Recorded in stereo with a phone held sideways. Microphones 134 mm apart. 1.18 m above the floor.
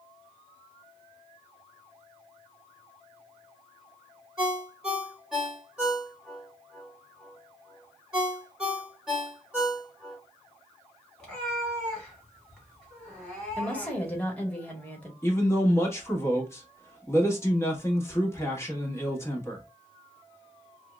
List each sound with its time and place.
4.4 s a ringtone: 5° right (ahead or behind), 1.4 m
11.2 s a cat meowing: 5° left (ahead or behind), 2 m
13.6 s a woman speaking: 10° left (ahead or behind), 1.2 m
15.2 s a man speaking: 20° left (ahead or behind), 1.2 m